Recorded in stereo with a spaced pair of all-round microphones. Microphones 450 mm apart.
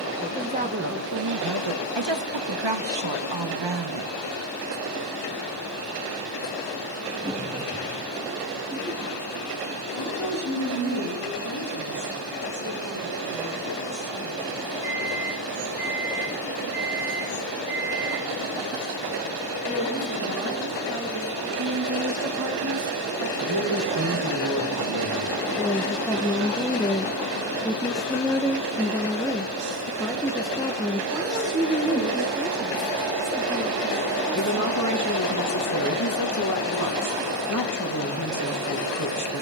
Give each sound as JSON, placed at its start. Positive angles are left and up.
{"t": 0.2, "sound": "a woman speaking", "side_deg": -5, "distance_m": 1.0}
{"t": 1.9, "sound": "a woman speaking", "side_deg": -70, "distance_m": 1.0}
{"t": 7.0, "sound": "a splash", "side_deg": -15, "distance_m": 4.5}
{"t": 9.9, "sound": "a woman speaking", "side_deg": 40, "distance_m": 7.0}
{"t": 14.8, "sound": "a microwave", "side_deg": -30, "distance_m": 5.0}
{"t": 19.6, "sound": "a woman speaking", "side_deg": 40, "distance_m": 8.5}
{"t": 21.6, "sound": "a woman speaking", "side_deg": -55, "distance_m": 1.5}
{"t": 23.4, "sound": "a man speaking", "side_deg": -80, "distance_m": 3.0}
{"t": 25.6, "sound": "a woman speaking", "side_deg": 5, "distance_m": 0.7}
{"t": 31.1, "sound": "a woman speaking", "side_deg": -35, "distance_m": 6.0}
{"t": 34.3, "sound": "a woman speaking", "side_deg": 40, "distance_m": 1.5}